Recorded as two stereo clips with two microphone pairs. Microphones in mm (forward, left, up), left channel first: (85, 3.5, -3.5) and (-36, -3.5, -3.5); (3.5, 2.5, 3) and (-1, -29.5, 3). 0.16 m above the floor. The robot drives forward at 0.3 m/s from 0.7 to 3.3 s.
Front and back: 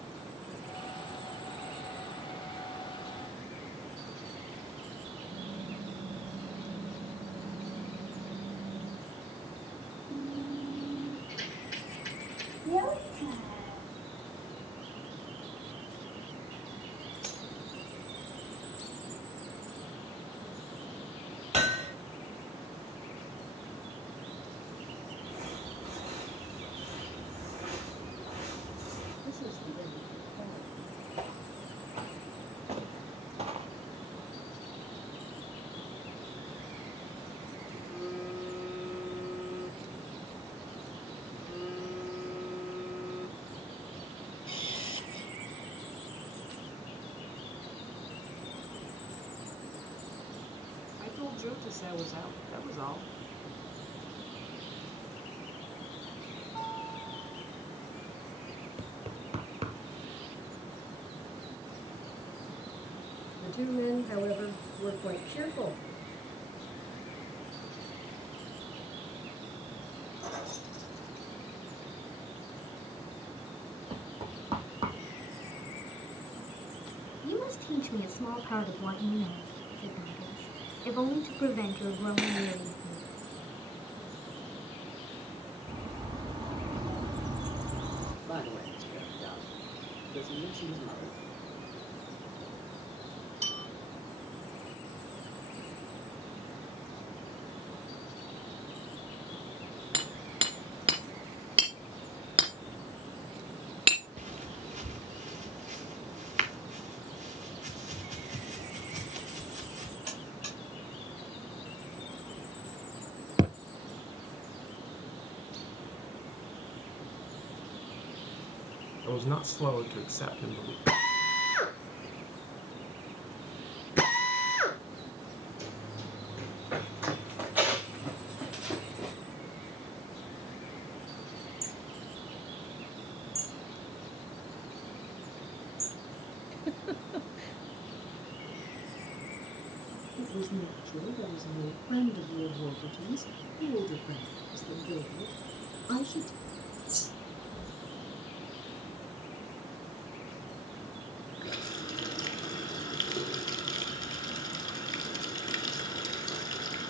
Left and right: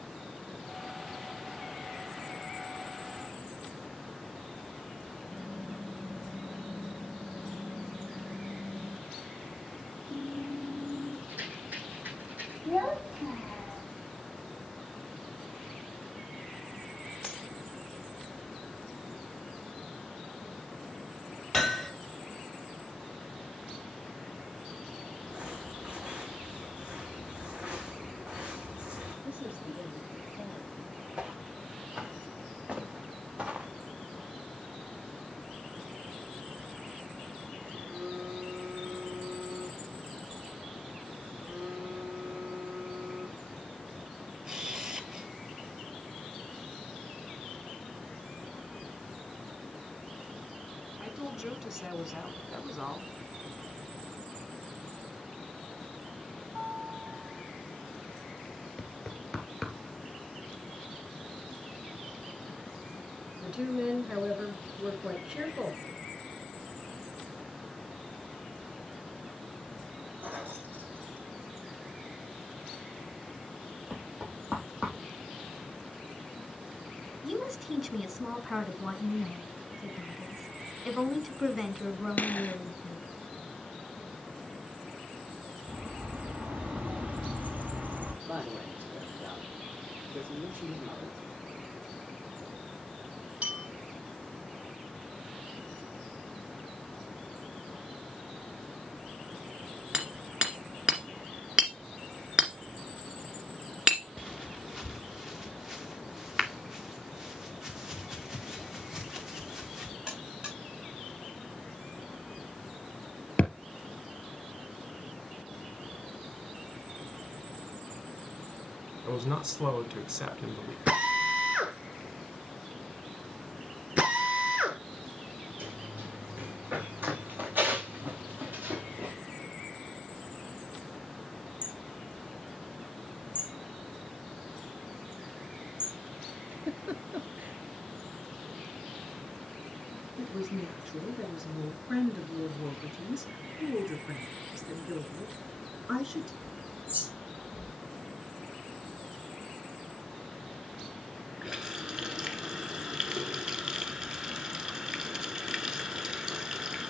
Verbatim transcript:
I told Joe to say I was out. That was all. The two men, however, were quite cheerful. You must teach me a small part of what you know, said Tompkins, if only to prevent your growing weary of me. By the way, Miss Fairchild, does he mention his mother? I was not slow to accept and believe. It was natural that as an old friend of Lord Warburton's, an older friend of his than Gilbert, I should...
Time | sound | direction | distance
5.3 | typing on a keyboard | 120° right | 3 m
11.3 | a rattle | 115° right | 6.5 m
12.7 | a child speaking | 165° right | 5.5 m
17.2 | a dropped coin | 165° left | 1.1 m
21.5 | hammering | 170° left | 4 m
25.2 | crumpling | 155° right | 6 m
29.2 | a man speaking | 135° right | 7 m
31.2 | footsteps | 155° right | 4.5 m
37.6 | a phone buzzing | 100° right | 8 m
44.5 | a camera shutter | 35° right | 1.1 m
51.0 | a woman speaking | 150° right | 1.2 m
56.5 | a guitar | 95° right | 4.5 m
58.8 | knocking | 170° left | 1.6 m
63.4 | a woman speaking | 55° right | 1.8 m
70.2 | keys jangling | 95° right | 6 m
73.9 | knocking | 140° right | 4 m
77.2 | a woman speaking | 30° right | 1.2 m
82.2 | a gunshot | 95° left | 0.5 m
85.7 | a bird | 125° right | 1.5 m
88.2 | a man speaking | 95° right | 5 m
93.4 | a bell | 150° right | 8 m
99.9 | hammering | 160° right | 2 m
104.2 | footsteps | 175° left | 0.9 m
110.1 | a buzzer | 160° right | 5.5 m
113.4 | a thud | 125° left | 1.0 m
119.0 | a man speaking | 50° right | 1.3 m
120.9 | a drill | 65° right | 1.6 m
125.6 | running footsteps | 110° right | 5 m
131.6 | hammering | 150° right | 6 m
136.5 | a giggle | 85° right | 0.7 m
140.2 | a woman speaking | 30° right | 2.5 m
146.4 | a bird | 135° right | 5.5 m
151.4 | a running tap | 40° right | 1.2 m